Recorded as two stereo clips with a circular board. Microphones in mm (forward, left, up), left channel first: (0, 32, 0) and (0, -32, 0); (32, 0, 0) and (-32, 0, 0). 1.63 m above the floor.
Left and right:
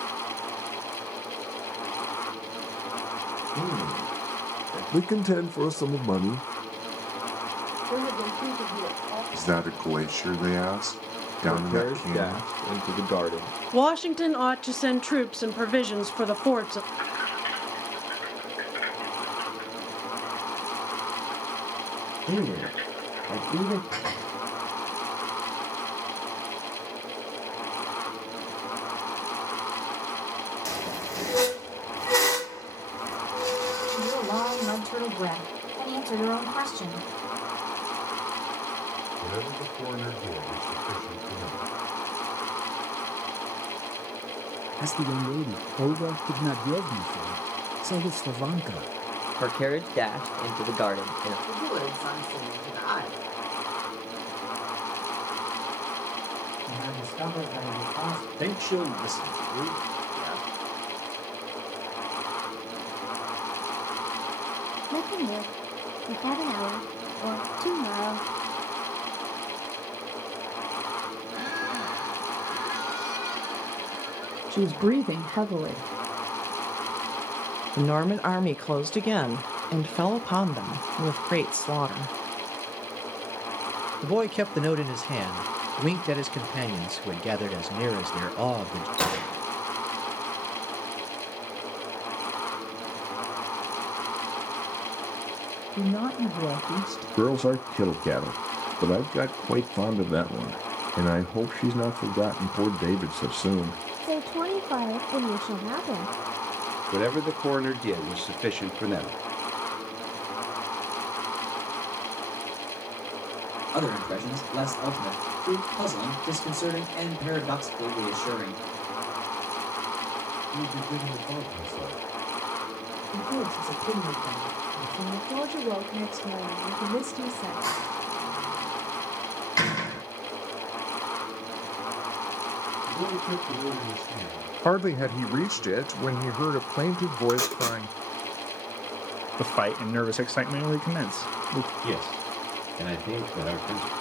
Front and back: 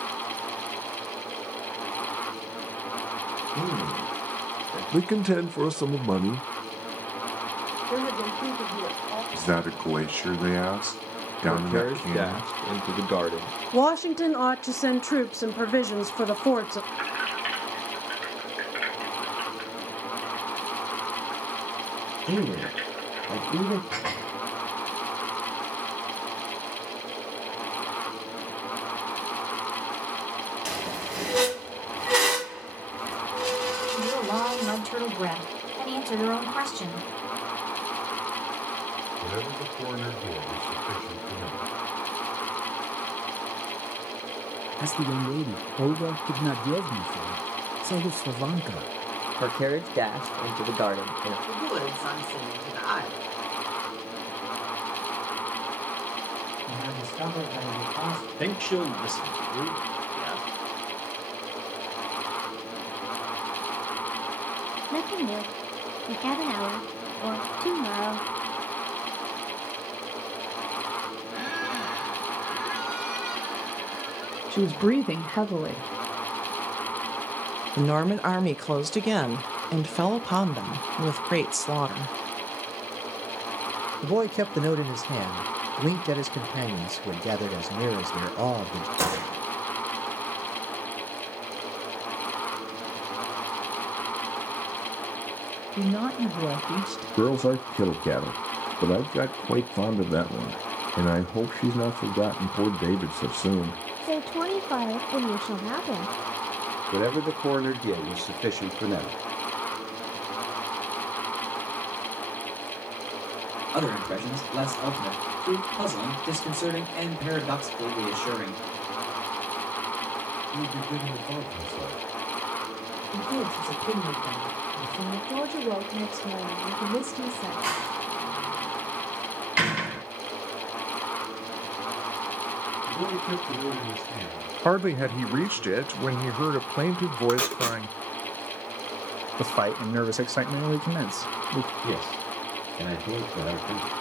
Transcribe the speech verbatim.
Hmm. We contend for a sum of money. Is that a glacier, they asked, down in that canyon? Into the garden. Washington ought to send troops and provisions for the forts of... Anyway, like even... You're a long mud turtle breath and answer your own question. Whatever the foreigner did is sufficient to know. Ask the young lady. Olga Ignatievna, say it's Slavanka. Her carriage dashed into the garden. The woods unseen to the eye. And I discovered that it was possible. Think she'll listen to you? Yeah. Nothing new. We have an hour or tomorrow. She was breathing heavily. The Norman army closed again and fell upon them with great slaughter. The boy kept the note in his hand, winked at his companions who had gathered as near as their awe could. Do not neglect these. Girls are kittle cattle, but I've got quite fond of that one, and I hope she's not forgotten poor David so soon. Say twenty-five and you shall have him. Whatever the coroner did was sufficient for them. Other impressions, less ultimate, proved puzzling, disconcerting, and paradoxically reassuring. You'll be getting above yourself. He gives his opinion of them. From what Georgia wrote next morning with a risky sense. The boy took the note in his hand. Hardly had he reached it when he heard a plaintive voice crying. The fight and nervous excitement recommenced. Yes, and I think that our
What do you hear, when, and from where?
3.5 s a man speaking: 130° left, 2.5 m
4.9 s a man speaking: 105° left, 0.6 m
7.9 s a woman speaking: 75° right, 1.5 m
9.3 s a man speaking: 120° right, 1.5 m
11.5 s a man speaking: 95° left, 0.8 m
13.7 s a woman speaking: 10° left, 0.7 m
16.9 s keys jangling: 100° left, 5 m
22.3 s a man speaking: 165° left, 1.8 m
23.9 s dishes clattering: 110° left, 4 m
30.6 s a squeak: 100° left, 2.5 m
33.9 s a woman speaking: 95° left, 2.5 m
39.2 s a man speaking: 120° left, 7.5 m
44.8 s a man speaking: 130° right, 0.6 m
49.4 s a man speaking: 160° left, 0.9 m
51.5 s a woman speaking: 90° left, 4 m
56.7 s a man speaking: 140° left, 4 m
58.4 s a man speaking: 70° right, 1.3 m
64.9 s a woman speaking: 65° left, 0.8 m
71.3 s a squeak: 105° right, 1.4 m
74.5 s a woman speaking: 70° right, 0.7 m
77.8 s a woman speaking: 90° left, 0.5 m
84.0 s a man speaking: 170° right, 0.7 m
89.0 s a gunshot: 160° left, 1.3 m
95.8 s a woman speaking: 100° left, 0.9 m
97.2 s a man speaking: 5° left, 0.7 m
104.0 s a woman speaking: 75° right, 0.5 m
106.9 s a man speaking: 165° right, 1.1 m
113.7 s a man speaking: 120° left, 4.5 m
120.5 s a man speaking: 120° left, 5 m
123.1 s a woman speaking: 110° left, 8 m
125.3 s a woman speaking: 130° right, 2 m
127.6 s a door slam: 110° left, 8 m
132.9 s a man speaking: 100° left, 7.5 m
134.7 s a man speaking: 125° left, 0.6 m
137.3 s tape being pulled: 65° left, 1.4 m
139.4 s a man speaking: 165° left, 0.6 m
141.8 s a man speaking: 175° right, 1.6 m